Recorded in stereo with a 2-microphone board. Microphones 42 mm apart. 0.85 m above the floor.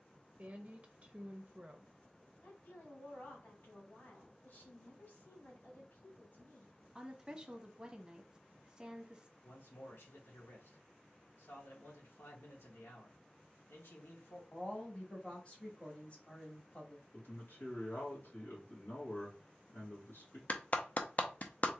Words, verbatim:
bandied to and fro. That feeling wore off after a while, but she never seemed like other people to me. On the threshold of wedding nights stands this... Once more she lifted her wrist, saw that it wasn't five minutes of the hour. Then she leaned for... All LibriVox recordings are in public. With the materiality of the knower and of the speaker.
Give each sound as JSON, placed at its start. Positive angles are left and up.
{"t": 0.4, "sound": "a woman speaking", "side_deg": -30, "distance_m": 0.8}
{"t": 2.4, "sound": "a woman speaking", "side_deg": 50, "distance_m": 3.0}
{"t": 7.0, "sound": "a woman speaking", "side_deg": -15, "distance_m": 1.2}
{"t": 9.4, "sound": "a man speaking", "side_deg": 75, "distance_m": 2.0}
{"t": 14.5, "sound": "a woman speaking", "side_deg": 30, "distance_m": 1.8}
{"t": 17.1, "sound": "a man speaking", "side_deg": 60, "distance_m": 2.5}
{"t": 20.5, "sound": "a clap", "side_deg": 35, "distance_m": 0.6}